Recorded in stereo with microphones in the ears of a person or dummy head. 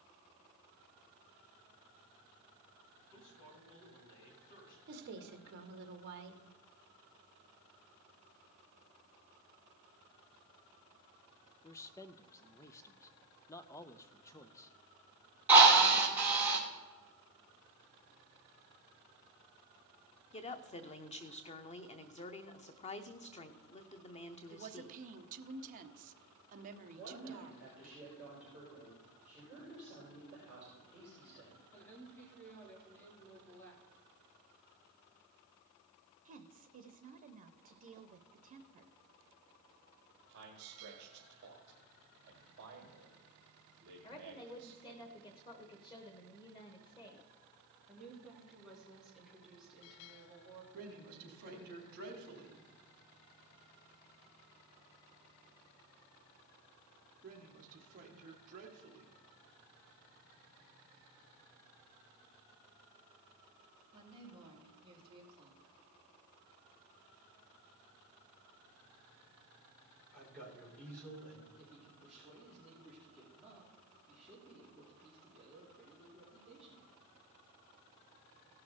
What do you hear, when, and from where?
3.1 s a man speaking: 55° left (ahead or behind), 4.5 m
4.9 s a woman speaking: 55° right (ahead or behind), 1.6 m
11.6 s a man speaking: 10° left (ahead or behind), 0.7 m
15.5 s a drill: 15° right (ahead or behind), 2 m
20.3 s a woman speaking: 40° left (ahead or behind), 0.8 m
24.5 s a woman speaking: 45° right (ahead or behind), 1.3 m
26.9 s a woman speaking: 10° right (ahead or behind), 5.5 m
31.7 s a woman speaking: 10° left (ahead or behind), 4 m
36.2 s a woman speaking: 35° right (ahead or behind), 0.6 m
40.3 s a man speaking: 60° right (ahead or behind), 1.9 m
44.0 s a woman speaking: 30° left (ahead or behind), 1.1 m
47.9 s a woman speaking: 5° right (ahead or behind), 2.5 m
50.7 s a man speaking: 55° right (ahead or behind), 4 m
57.2 s a man speaking: 45° right (ahead or behind), 1.6 m
63.9 s a woman speaking: 30° right (ahead or behind), 3 m
70.1 s a man speaking: 5° left (ahead or behind), 5.5 m
71.6 s a man speaking: 5° right (ahead or behind), 3 m